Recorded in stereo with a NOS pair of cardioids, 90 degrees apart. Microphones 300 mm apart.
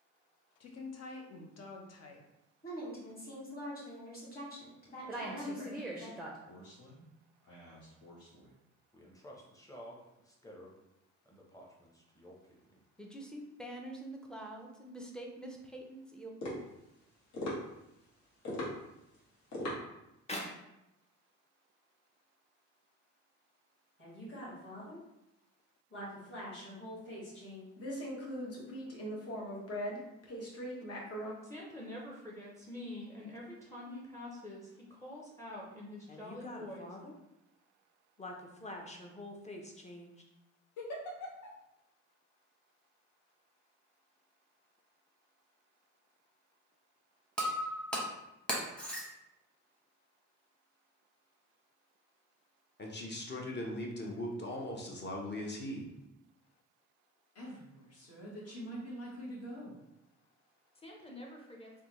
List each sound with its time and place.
0.6 s a woman speaking: 55° left, 0.9 m
2.6 s a woman speaking: 30° left, 1.9 m
5.1 s a woman speaking: 5° right, 0.6 m
6.5 s a man speaking: 65° left, 1.1 m
8.9 s a man speaking: 10° left, 0.8 m
13.0 s a woman speaking: 5° left, 0.5 m
16.4 s tapping: 65° left, 1.3 m
20.3 s a clap: 20° left, 0.7 m
24.0 s a woman speaking: 35° left, 1.7 m
27.8 s a woman speaking: 50° left, 1.2 m
31.4 s a woman speaking: 10° left, 0.7 m
36.1 s a woman speaking: 25° left, 0.7 m
40.8 s a giggle: 65° left, 0.8 m
47.4 s breaking glass: 5° left, 0.9 m
52.8 s a man speaking: 35° left, 0.8 m
57.4 s a woman speaking: 55° left, 1.5 m
60.8 s a woman speaking: 20° left, 0.8 m